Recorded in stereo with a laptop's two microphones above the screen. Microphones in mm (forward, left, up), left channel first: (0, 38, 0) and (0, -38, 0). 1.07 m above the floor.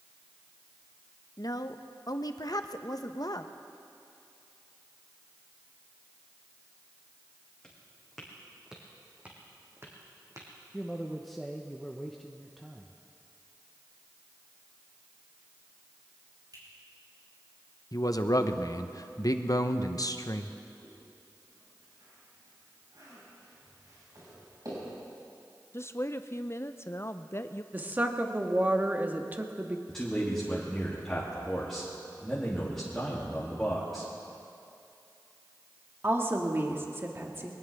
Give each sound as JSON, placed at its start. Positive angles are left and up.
{"t": 1.4, "sound": "a woman speaking", "side_deg": 55, "distance_m": 0.9}
{"t": 7.6, "sound": "footsteps", "side_deg": 5, "distance_m": 4.5}
{"t": 10.7, "sound": "a man speaking", "side_deg": 0, "distance_m": 1.0}
{"t": 16.5, "sound": "a finger snap", "side_deg": -60, "distance_m": 6.5}
{"t": 17.9, "sound": "a man speaking", "side_deg": 50, "distance_m": 0.7}
{"t": 20.8, "sound": "a zipper", "side_deg": -55, "distance_m": 6.0}
{"t": 25.7, "sound": "a woman speaking", "side_deg": 35, "distance_m": 0.5}
{"t": 27.7, "sound": "a woman speaking", "side_deg": -25, "distance_m": 1.3}
{"t": 29.9, "sound": "a man speaking", "side_deg": 5, "distance_m": 2.5}
{"t": 36.0, "sound": "a woman speaking", "side_deg": -35, "distance_m": 1.9}